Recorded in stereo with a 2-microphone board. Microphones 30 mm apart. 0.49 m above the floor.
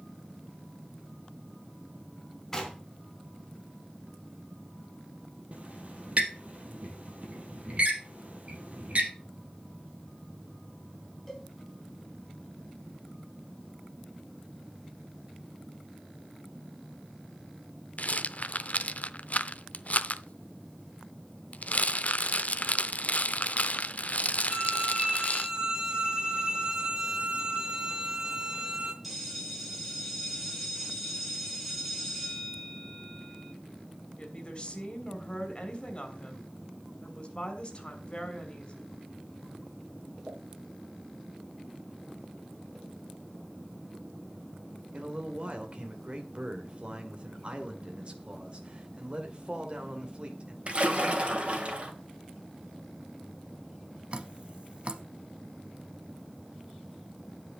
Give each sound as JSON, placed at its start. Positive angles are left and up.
{"t": 2.5, "sound": "knocking", "side_deg": 10, "distance_m": 3.5}
{"t": 5.5, "sound": "a squeak", "side_deg": -50, "distance_m": 2.5}
{"t": 11.3, "sound": "a cowbell", "side_deg": 5, "distance_m": 4.0}
{"t": 18.0, "sound": "a rattle", "side_deg": 60, "distance_m": 0.5}
{"t": 24.5, "sound": "a violin", "side_deg": -35, "distance_m": 1.5}
{"t": 29.0, "sound": "a bell", "side_deg": -5, "distance_m": 6.5}
{"t": 34.2, "sound": "a woman speaking", "side_deg": 35, "distance_m": 2.5}
{"t": 40.3, "sound": "a pop", "side_deg": -35, "distance_m": 1.5}
{"t": 44.9, "sound": "a man speaking", "side_deg": -40, "distance_m": 1.7}
{"t": 50.7, "sound": "a splash", "side_deg": -40, "distance_m": 2.5}
{"t": 54.1, "sound": "dripping", "side_deg": -35, "distance_m": 0.9}